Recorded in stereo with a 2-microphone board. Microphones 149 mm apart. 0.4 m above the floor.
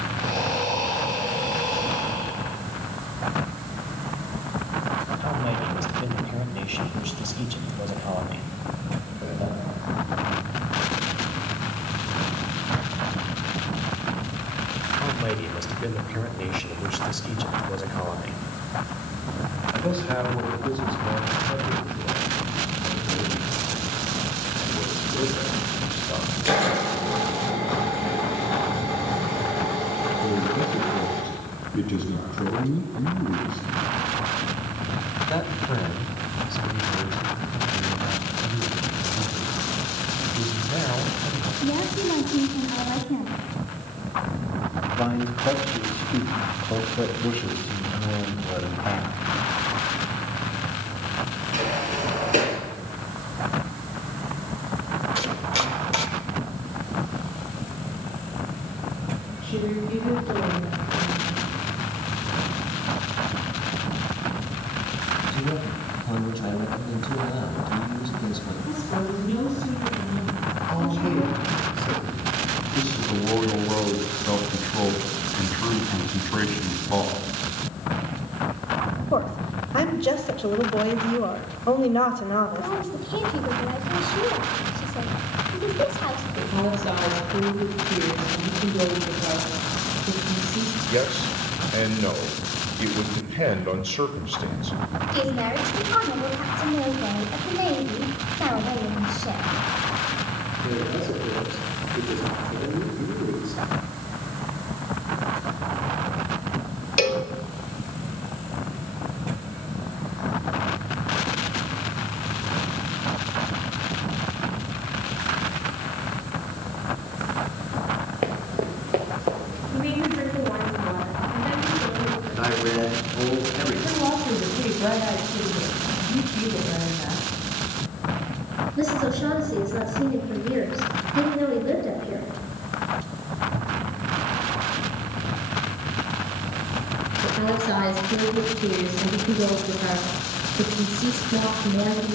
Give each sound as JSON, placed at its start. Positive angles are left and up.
{"t": 0.2, "sound": "breathing", "side_deg": -60, "distance_m": 5.5}
{"t": 5.2, "sound": "a man speaking", "side_deg": -50, "distance_m": 1.9}
{"t": 9.2, "sound": "laughter", "side_deg": -40, "distance_m": 7.5}
{"t": 12.7, "sound": "an explosion", "side_deg": 0, "distance_m": 0.8}
{"t": 15.0, "sound": "a man speaking", "side_deg": 0, "distance_m": 1.9}
{"t": 19.7, "sound": "a man speaking", "side_deg": -10, "distance_m": 3.0}
{"t": 26.4, "sound": "a drill", "side_deg": -20, "distance_m": 8.0}
{"t": 30.2, "sound": "a man speaking", "side_deg": 65, "distance_m": 3.0}
{"t": 35.3, "sound": "a man speaking", "side_deg": 30, "distance_m": 1.9}
{"t": 41.6, "sound": "a woman speaking", "side_deg": 55, "distance_m": 2.0}
{"t": 45.0, "sound": "a man speaking", "side_deg": 10, "distance_m": 1.6}
{"t": 51.5, "sound": "a sliding door", "side_deg": -60, "distance_m": 3.5}
{"t": 55.1, "sound": "chopping", "side_deg": -40, "distance_m": 1.1}
{"t": 59.4, "sound": "a woman speaking", "side_deg": -65, "distance_m": 8.0}
{"t": 65.2, "sound": "a man speaking", "side_deg": 35, "distance_m": 2.5}
{"t": 68.7, "sound": "a woman speaking", "side_deg": 55, "distance_m": 4.5}
{"t": 70.7, "sound": "a man speaking", "side_deg": 5, "distance_m": 7.5}
{"t": 72.8, "sound": "a man speaking", "side_deg": 10, "distance_m": 3.0}
{"t": 79.1, "sound": "a woman speaking", "side_deg": 40, "distance_m": 1.3}
{"t": 82.6, "sound": "a woman speaking", "side_deg": 30, "distance_m": 1.8}
{"t": 86.4, "sound": "a woman speaking", "side_deg": -45, "distance_m": 6.0}
{"t": 90.9, "sound": "a man speaking", "side_deg": -45, "distance_m": 1.2}
{"t": 95.1, "sound": "a woman speaking", "side_deg": -25, "distance_m": 2.5}
{"t": 100.6, "sound": "a man speaking", "side_deg": -75, "distance_m": 5.0}
{"t": 107.0, "sound": "a cowbell", "side_deg": 70, "distance_m": 1.4}
{"t": 118.2, "sound": "running footsteps", "side_deg": -60, "distance_m": 2.5}
{"t": 119.7, "sound": "a woman speaking", "side_deg": -10, "distance_m": 7.5}
{"t": 122.3, "sound": "a man speaking", "side_deg": -5, "distance_m": 3.5}
{"t": 123.8, "sound": "a woman speaking", "side_deg": -10, "distance_m": 2.5}
{"t": 128.8, "sound": "a woman speaking", "side_deg": -25, "distance_m": 5.0}
{"t": 133.5, "sound": "a cupboard door", "side_deg": -80, "distance_m": 0.8}
{"t": 137.2, "sound": "a woman speaking", "side_deg": -80, "distance_m": 5.0}